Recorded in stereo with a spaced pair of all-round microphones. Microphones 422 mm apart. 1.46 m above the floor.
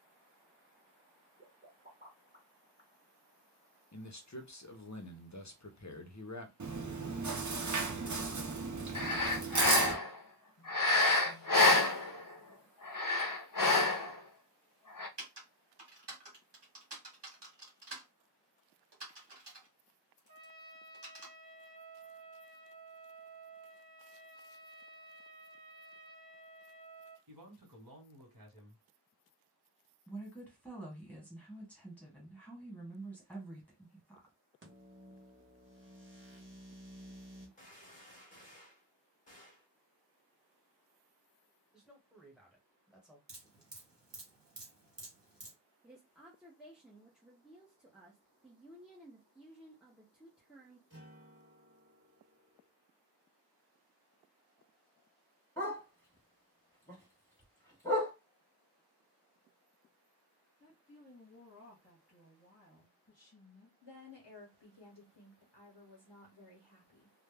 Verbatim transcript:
In the strips of linen thus prepared, he wrapped Yvonne took a long look at him. What a good fellow he is, and how attentive, and how he remembers everything, he thought. Just don't worry about it, that's all. It is observation which reveals to us the union and the fusion of the two terms. Wore off after a while, but she knew. Then Eric began to think that Ira was not very happy.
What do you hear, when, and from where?
1.4 s a pop: 25° right (ahead or behind), 1.5 m
3.9 s a man speaking: 40° left (ahead or behind), 0.6 m
6.6 s chewing: 45° right (ahead or behind), 0.5 m
8.9 s breathing: 50° left (ahead or behind), 0.6 m
15.2 s typing on a keyboard: 75° right (ahead or behind), 1.0 m
20.3 s a trumpet: 30° right (ahead or behind), 1.4 m
27.3 s a man speaking: 50° right (ahead or behind), 1.1 m
30.1 s a woman speaking: 5° left (ahead or behind), 1.2 m
34.6 s a microwave: 30° right (ahead or behind), 0.9 m
37.6 s a gunshot: 20° left (ahead or behind), 1.1 m
41.7 s a man speaking: centre (ahead or behind), 1.0 m
43.3 s dripping: 75° right (ahead or behind), 1.3 m
45.8 s a woman speaking: centre (ahead or behind), 0.5 m
50.9 s a guitar: 25° right (ahead or behind), 1.2 m
55.6 s a dog barking: 5° left (ahead or behind), 1.4 m
60.6 s a woman speaking: 25° left (ahead or behind), 0.9 m
63.8 s a woman speaking: 85° left, 0.7 m